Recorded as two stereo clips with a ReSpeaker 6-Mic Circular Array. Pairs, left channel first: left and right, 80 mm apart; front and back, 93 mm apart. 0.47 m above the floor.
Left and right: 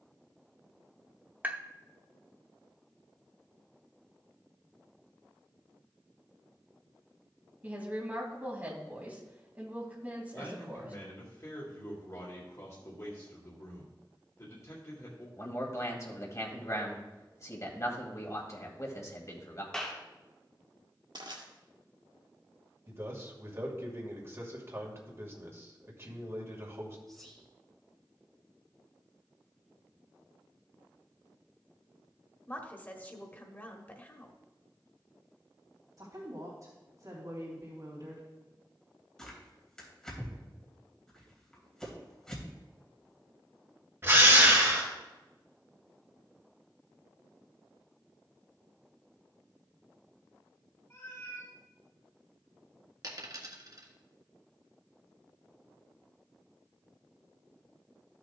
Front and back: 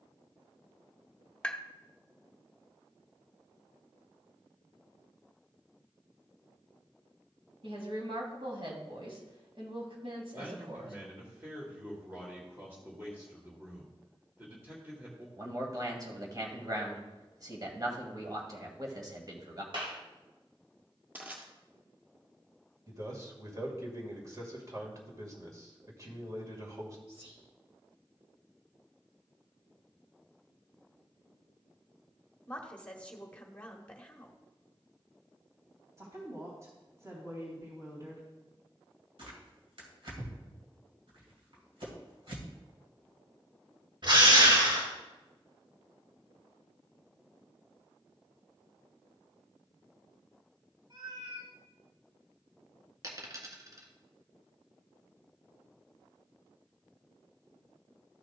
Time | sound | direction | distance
1.4 | tapping | 60° right | 0.7 m
7.6 | a woman speaking | 160° right | 2.5 m
10.3 | a man speaking | 120° left | 1.9 m
15.4 | a man speaking | 135° left | 2 m
19.7 | a clap | 170° left | 2 m
21.1 | crushing | 110° right | 1.8 m
22.9 | a man speaking | 135° right | 2.5 m
27.1 | whispering | 175° left | 4 m
32.5 | a woman speaking | 60° left | 1.2 m
36.0 | a woman speaking | 125° right | 3.5 m
39.2 | tearing paper | 170° left | 2.5 m
44.0 | a drill | 150° right | 4 m
50.9 | a cat meowing | 145° left | 1.5 m
53.0 | a dropped coin | 125° right | 1.7 m